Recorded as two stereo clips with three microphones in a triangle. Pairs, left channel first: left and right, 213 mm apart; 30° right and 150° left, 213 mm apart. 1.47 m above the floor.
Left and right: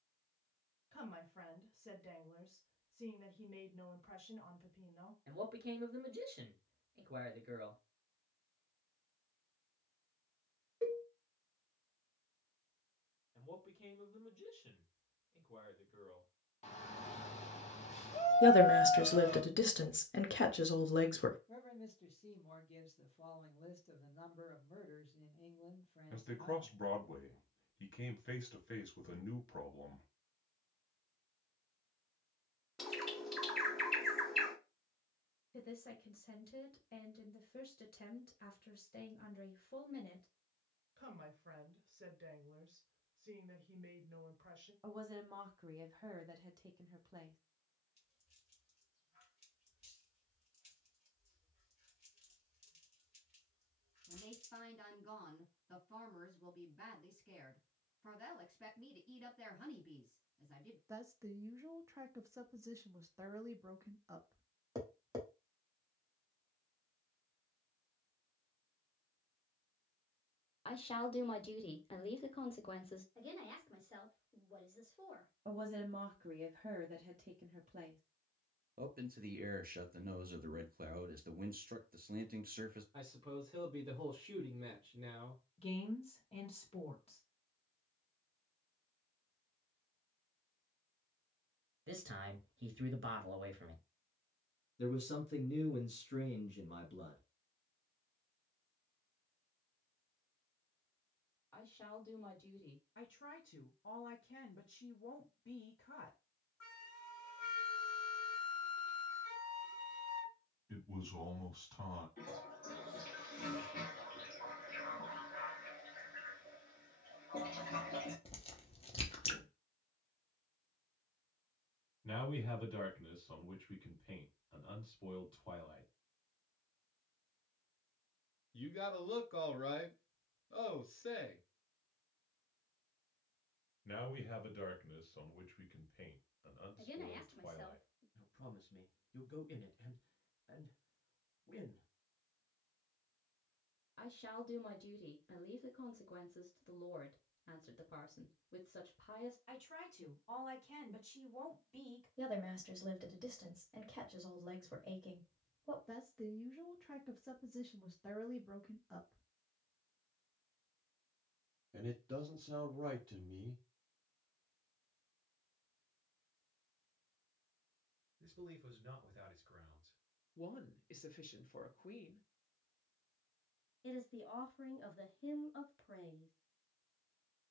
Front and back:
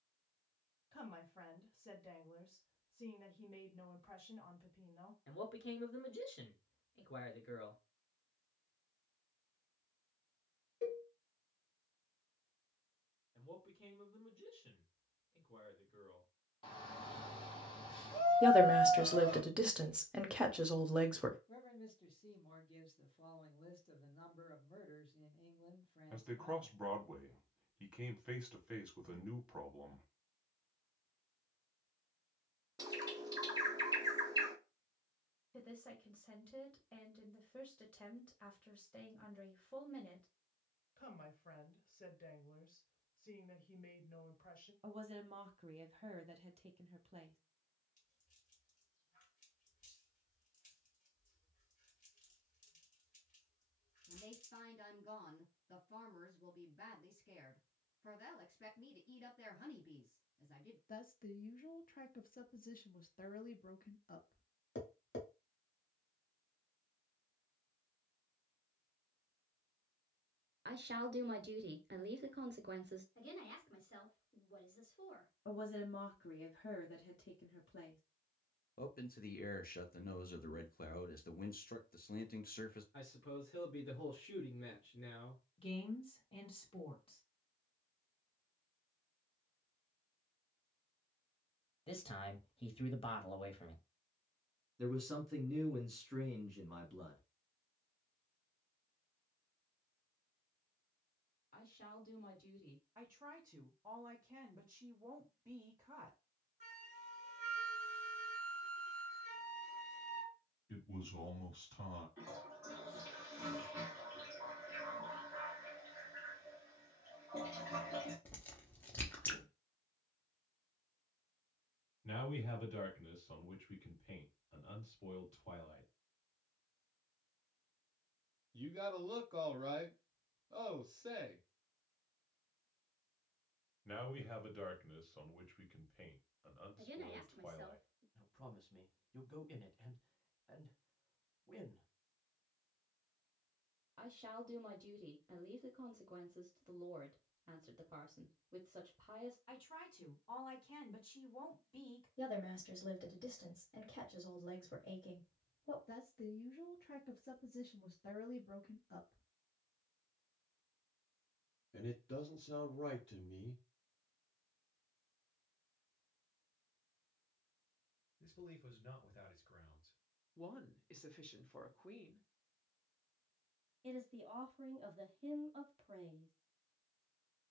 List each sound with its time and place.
0.9 s a woman speaking: 30° left, 1.2 m
5.3 s a man speaking: 50° right, 0.8 m
10.8 s a cowbell: 10° left, 1.1 m
13.3 s a man speaking: 30° left, 1.3 m
16.6 s a shout: 35° left, 0.9 m
18.4 s a woman speaking: 65° left, 0.6 m
21.5 s a man speaking: 30° left, 0.9 m
26.1 s a man speaking: 65° left, 1.0 m
32.8 s a bird: straight behind, 0.7 m
35.5 s a woman speaking: 50° left, 1.0 m
41.0 s a woman speaking: 75° right, 0.9 m
44.8 s a woman speaking: 155° right, 0.6 m
48.0 s a rattle: 55° right, 1.2 m
54.1 s a woman speaking: straight ahead, 1.9 m
60.9 s a woman speaking: 20° right, 0.5 m
64.8 s tapping: 20° right, 0.8 m
70.7 s a woman speaking: 145° left, 0.5 m
73.2 s a woman speaking: 15° left, 1.5 m
75.5 s a woman speaking: 35° right, 0.7 m
78.8 s a man speaking: 60° right, 0.6 m
82.9 s a man speaking: 25° right, 1.0 m
85.6 s a woman speaking: 30° left, 1.1 m
91.9 s a man speaking: 95° right, 0.6 m
94.8 s a man speaking: 60° left, 1.2 m
101.5 s a woman speaking: 10° left, 1.6 m
103.0 s a woman speaking: 80° left, 0.6 m
106.6 s a flute: 165° left, 1.2 m
110.7 s a man speaking: straight ahead, 1.7 m
112.2 s a toilet flushing: 80° left, 1.1 m
118.2 s a crack: 45° left, 0.6 m
122.0 s a man speaking: 25° left, 1.7 m
128.5 s a man speaking: 80° left, 0.6 m
133.8 s a man speaking: 55° left, 0.9 m
136.8 s a woman speaking: 125° left, 0.6 m
138.2 s a man speaking: 60° left, 1.0 m
144.0 s a woman speaking: 80° left, 0.7 m
149.5 s a woman speaking: 35° left, 1.4 m
152.2 s a woman speaking: straight ahead, 1.5 m
155.9 s a woman speaking: straight ahead, 0.6 m
161.7 s a man speaking: 20° right, 0.8 m
168.2 s a man speaking: 75° right, 0.9 m
170.4 s a woman speaking: 50° left, 0.6 m
173.8 s a woman speaking: 95° left, 0.7 m